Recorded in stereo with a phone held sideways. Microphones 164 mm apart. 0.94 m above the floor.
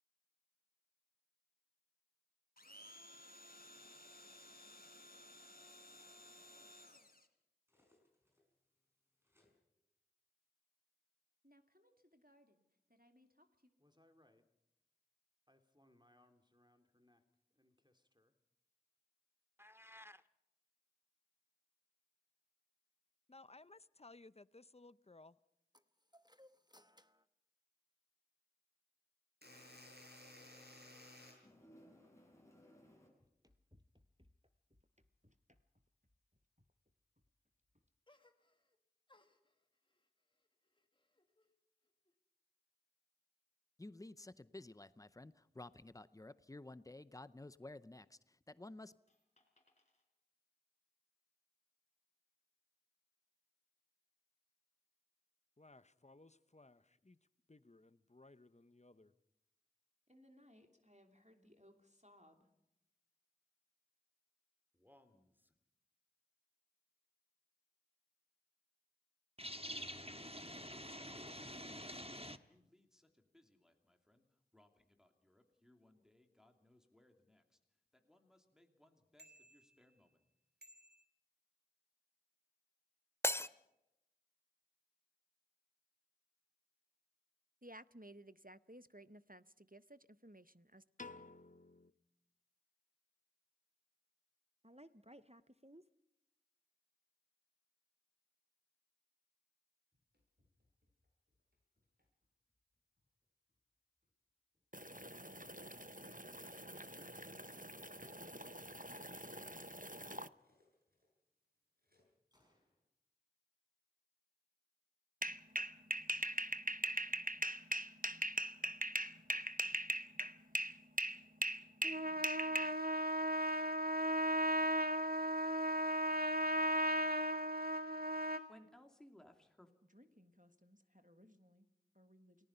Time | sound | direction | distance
2.6 | a blender | 65° left (ahead or behind) | 1.9 m
7.7 | cutlery clinking | 15° right (ahead or behind) | 5.5 m
11.4 | a woman speaking | 65° right (ahead or behind) | 2 m
13.8 | a man speaking | 25° right (ahead or behind) | 2 m
19.6 | a cat meowing | 15° right (ahead or behind) | 0.6 m
23.3 | a woman speaking | 40° left (ahead or behind) | 0.5 m
25.7 | a chime | 25° right (ahead or behind) | 0.9 m
29.4 | a buzzer | 80° right | 8 m
31.4 | dishes clattering | 20° left (ahead or behind) | 7 m
33.2 | running footsteps | 20° right (ahead or behind) | 1.6 m
38.1 | a gasp | 30° left (ahead or behind) | 1.8 m
43.8 | a man speaking | 20° left (ahead or behind) | 0.6 m
49.1 | a dropped coin | 45° left (ahead or behind) | 4 m
55.6 | a man speaking | 45° left (ahead or behind) | 0.9 m
60.1 | a woman speaking | 45° right (ahead or behind) | 3 m
64.7 | a man speaking | 10° right (ahead or behind) | 2.5 m
69.4 | a bird | 35° right (ahead or behind) | 0.9 m
72.5 | a man speaking | 5° right (ahead or behind) | 3 m
79.2 | a bicycle bell | 80° right | 2 m
83.2 | breaking glass | 15° left (ahead or behind) | 0.7 m
87.6 | a woman speaking | 60° right (ahead or behind) | 0.6 m
91.0 | a piano | 50° left (ahead or behind) | 0.7 m
94.6 | a woman speaking | 40° right (ahead or behind) | 0.6 m
99.9 | running footsteps | 80° right | 8.5 m
104.7 | boiling | 55° right (ahead or behind) | 0.7 m
110.4 | cutlery clinking | 65° right (ahead or behind) | 8.5 m
112.3 | a gunshot | 25° right (ahead or behind) | 6 m
115.2 | a clap | 55° right (ahead or behind) | 0.8 m
121.8 | a trumpet | 70° right (ahead or behind) | 1.8 m
128.5 | a woman speaking | 5° left (ahead or behind) | 2.5 m
129.8 | a woman speaking | 50° right (ahead or behind) | 1.6 m